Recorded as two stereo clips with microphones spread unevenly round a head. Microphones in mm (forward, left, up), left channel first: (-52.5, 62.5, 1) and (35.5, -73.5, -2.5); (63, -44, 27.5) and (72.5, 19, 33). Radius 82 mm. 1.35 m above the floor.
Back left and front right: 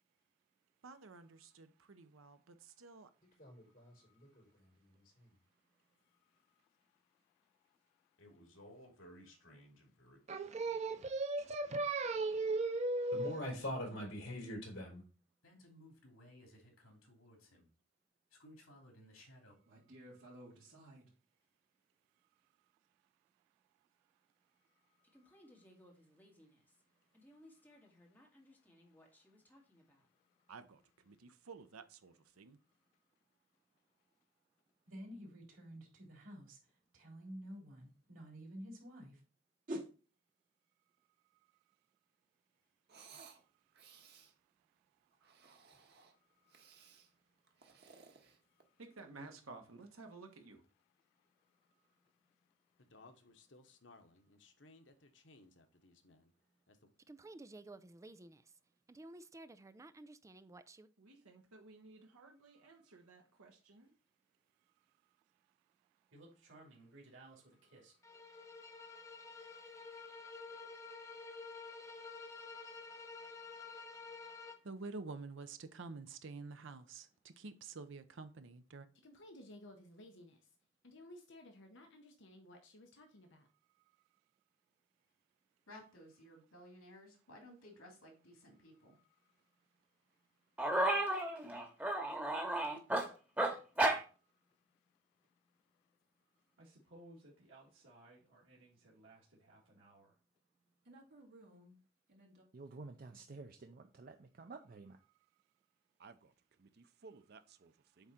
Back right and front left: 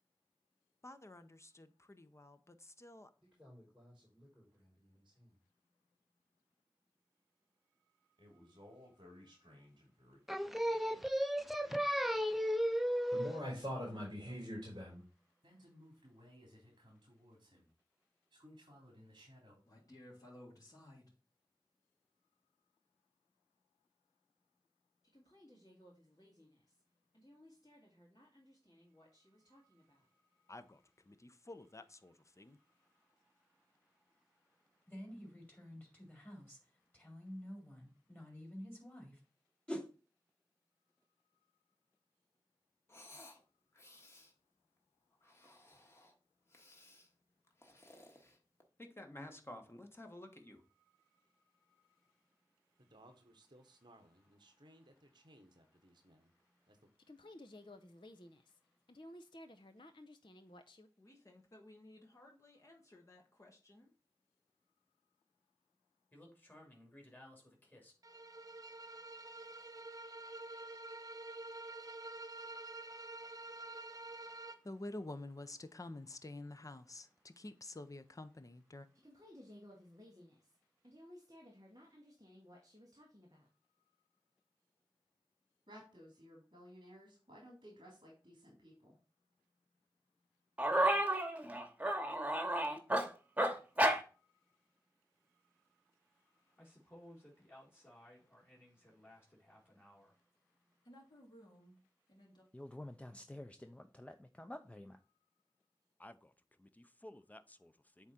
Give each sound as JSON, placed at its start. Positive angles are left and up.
{"t": 0.8, "sound": "a woman speaking", "azimuth_deg": -50, "distance_m": 0.8}
{"t": 3.2, "sound": "a man speaking", "azimuth_deg": 165, "distance_m": 4.0}
{"t": 8.2, "sound": "a man speaking", "azimuth_deg": 130, "distance_m": 2.5}
{"t": 10.3, "sound": "singing", "azimuth_deg": -10, "distance_m": 0.6}
{"t": 13.1, "sound": "a man speaking", "azimuth_deg": 140, "distance_m": 4.0}
{"t": 15.4, "sound": "a man speaking", "azimuth_deg": 130, "distance_m": 3.0}
{"t": 19.6, "sound": "a man speaking", "azimuth_deg": -65, "distance_m": 3.0}
{"t": 25.0, "sound": "a woman speaking", "azimuth_deg": -155, "distance_m": 2.0}
{"t": 30.5, "sound": "a man speaking", "azimuth_deg": -50, "distance_m": 0.7}
{"t": 34.9, "sound": "a woman speaking", "azimuth_deg": -35, "distance_m": 3.5}
{"t": 39.7, "sound": "a whoosh", "azimuth_deg": -20, "distance_m": 1.2}
{"t": 42.9, "sound": "breathing", "azimuth_deg": -50, "distance_m": 1.3}
{"t": 48.8, "sound": "a man speaking", "azimuth_deg": -45, "distance_m": 1.5}
{"t": 52.8, "sound": "a man speaking", "azimuth_deg": 105, "distance_m": 1.0}
{"t": 57.0, "sound": "a woman speaking", "azimuth_deg": -130, "distance_m": 0.5}
{"t": 61.0, "sound": "a woman speaking", "azimuth_deg": -55, "distance_m": 1.1}
{"t": 66.1, "sound": "a man speaking", "azimuth_deg": -35, "distance_m": 2.5}
{"t": 68.0, "sound": "a violin", "azimuth_deg": 50, "distance_m": 0.9}
{"t": 74.7, "sound": "a woman speaking", "azimuth_deg": -65, "distance_m": 0.8}
{"t": 79.0, "sound": "a woman speaking", "azimuth_deg": 145, "distance_m": 1.0}
{"t": 85.7, "sound": "a woman speaking", "azimuth_deg": 125, "distance_m": 3.0}
{"t": 90.6, "sound": "a dog barking", "azimuth_deg": 25, "distance_m": 1.1}
{"t": 96.6, "sound": "a man speaking", "azimuth_deg": -40, "distance_m": 2.0}
{"t": 100.8, "sound": "a woman speaking", "azimuth_deg": -85, "distance_m": 2.5}
{"t": 102.5, "sound": "a man speaking", "azimuth_deg": -30, "distance_m": 0.5}
{"t": 106.0, "sound": "a man speaking", "azimuth_deg": -35, "distance_m": 0.7}